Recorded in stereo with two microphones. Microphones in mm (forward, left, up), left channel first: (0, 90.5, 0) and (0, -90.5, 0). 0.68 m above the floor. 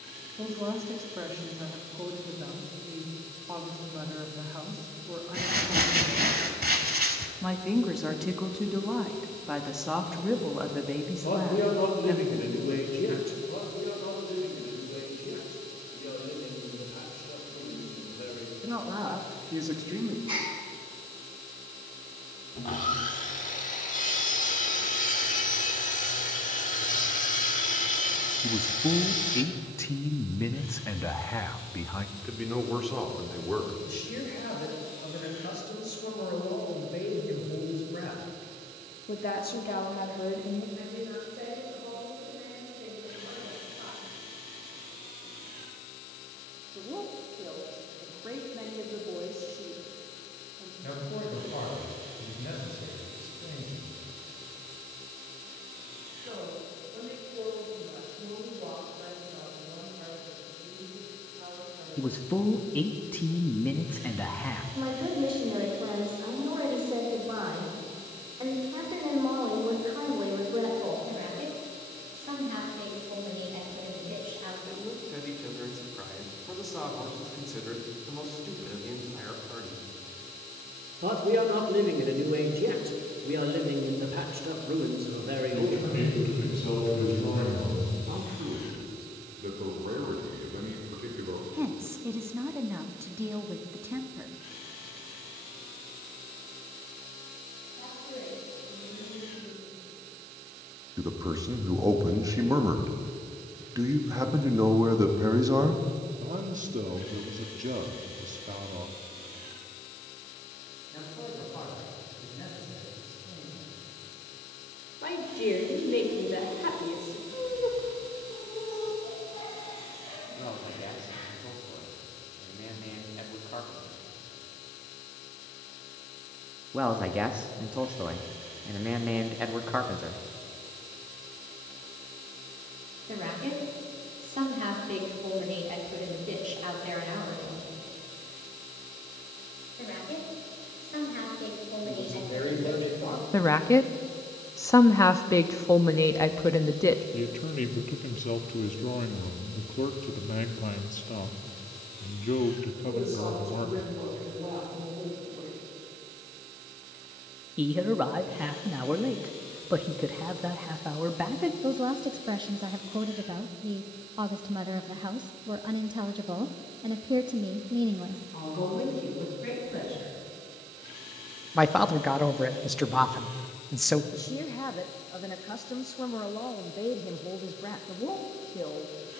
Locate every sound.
0.4 s a woman speaking: 15° right (ahead or behind), 1.5 m
5.3 s crumpling: 60° right (ahead or behind), 1.1 m
7.4 s a woman speaking: 5° right (ahead or behind), 1.1 m
11.2 s a man speaking: 65° left (ahead or behind), 2 m
13.5 s a man speaking: 65° left (ahead or behind), 2.5 m
18.6 s a woman speaking: 20° right (ahead or behind), 1.2 m
20.3 s a gasp: 30° right (ahead or behind), 2.5 m
22.6 s sawing: 45° left (ahead or behind), 1.0 m
28.4 s a man speaking: 15° left (ahead or behind), 0.6 m
32.2 s a man speaking: centre (ahead or behind), 1.3 m
33.8 s a woman speaking: 75° left (ahead or behind), 3 m
39.1 s a woman speaking: 60° left (ahead or behind), 1.2 m
40.8 s a woman speaking: 75° right (ahead or behind), 3 m
46.8 s a woman speaking: 15° right (ahead or behind), 1.4 m
50.8 s a man speaking: 60° left (ahead or behind), 3 m
56.2 s a woman speaking: 75° right (ahead or behind), 6.5 m
62.0 s a man speaking: 10° left (ahead or behind), 0.7 m
64.7 s a woman speaking: 30° right (ahead or behind), 3 m
71.1 s a woman speaking: 55° right (ahead or behind), 4.5 m
74.7 s a man speaking: centre (ahead or behind), 2 m
81.0 s a man speaking: 65° right (ahead or behind), 1.5 m
85.5 s a man speaking: 75° left (ahead or behind), 4 m
88.1 s a man speaking: 55° right (ahead or behind), 1.6 m
91.5 s a woman speaking: 15° right (ahead or behind), 0.9 m
97.8 s a woman speaking: 55° left (ahead or behind), 4.5 m
101.0 s a man speaking: 20° right (ahead or behind), 0.8 m
106.2 s a man speaking: 45° right (ahead or behind), 0.9 m
110.9 s a man speaking: 20° left (ahead or behind), 5.5 m
115.0 s a woman speaking: 75° left (ahead or behind), 1.9 m
117.3 s laughter: 35° left (ahead or behind), 1.9 m
120.4 s a man speaking: 45° left (ahead or behind), 1.7 m
126.7 s a man speaking: 5° right (ahead or behind), 0.6 m
133.1 s a woman speaking: 45° right (ahead or behind), 2 m
139.8 s a woman speaking: 70° left (ahead or behind), 2.5 m
141.8 s a man speaking: 35° left (ahead or behind), 1.9 m
143.3 s a woman speaking: 15° left (ahead or behind), 0.5 m
147.1 s a man speaking: 45° left (ahead or behind), 0.8 m
152.8 s a woman speaking: 40° right (ahead or behind), 4.5 m
157.6 s a man speaking: 10° right (ahead or behind), 0.7 m
161.6 s a woman speaking: 25° right (ahead or behind), 0.5 m
168.3 s a woman speaking: 70° left (ahead or behind), 5.5 m
171.6 s a man speaking: centre (ahead or behind), 0.5 m
174.1 s a woman speaking: 20° left (ahead or behind), 0.6 m
177.9 s a woman speaking: 20° left (ahead or behind), 1.1 m